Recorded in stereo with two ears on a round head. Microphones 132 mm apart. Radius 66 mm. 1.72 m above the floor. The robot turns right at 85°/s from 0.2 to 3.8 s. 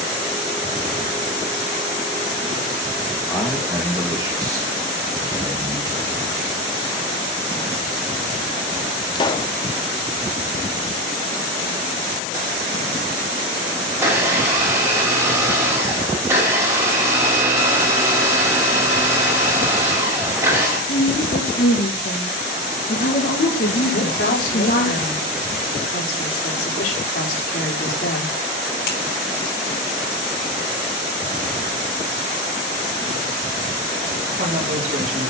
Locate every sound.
3.3 s a man speaking: 160° left, 1.8 m; by 6.2 s 155° right, 1.8 m
9.1 s a pop: 25° left (ahead or behind), 0.6 m
13.9 s a blender: 15° right (ahead or behind), 5.5 m
20.9 s a woman speaking: 55° left (ahead or behind), 2.5 m
23.9 s a woman speaking: 65° left (ahead or behind), 4 m
28.9 s scissors: 65° left (ahead or behind), 5 m
34.3 s a man speaking: 45° right (ahead or behind), 3.5 m